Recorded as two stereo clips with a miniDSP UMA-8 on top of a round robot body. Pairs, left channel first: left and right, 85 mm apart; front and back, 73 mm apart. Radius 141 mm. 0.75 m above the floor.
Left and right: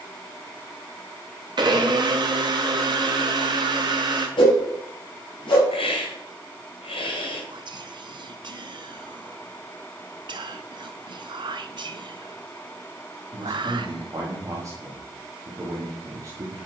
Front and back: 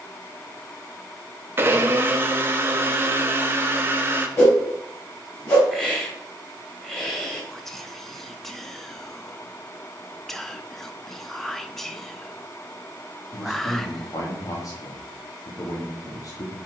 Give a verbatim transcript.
Run. Find impossible. The way you can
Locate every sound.
1.6 s a blender: 120° right, 1.4 m
4.4 s a whoosh: 60° left, 5 m
5.7 s a hiss: 80° left, 1.7 m
7.5 s whispering: 85° right, 0.7 m
13.3 s a man speaking: 40° right, 1.9 m